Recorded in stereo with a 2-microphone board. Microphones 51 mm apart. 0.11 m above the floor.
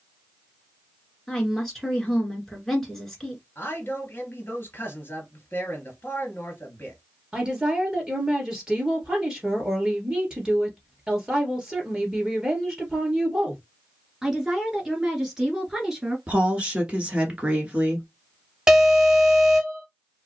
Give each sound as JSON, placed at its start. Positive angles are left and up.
{"t": 1.3, "sound": "a woman speaking", "side_deg": 5, "distance_m": 1.7}
{"t": 3.5, "sound": "a man speaking", "side_deg": 40, "distance_m": 2.5}
{"t": 7.3, "sound": "a woman speaking", "side_deg": -15, "distance_m": 2.0}
{"t": 14.2, "sound": "a woman speaking", "side_deg": -10, "distance_m": 1.8}
{"t": 16.3, "sound": "a woman speaking", "side_deg": -20, "distance_m": 1.6}
{"t": 18.7, "sound": "an alarm", "side_deg": -15, "distance_m": 3.0}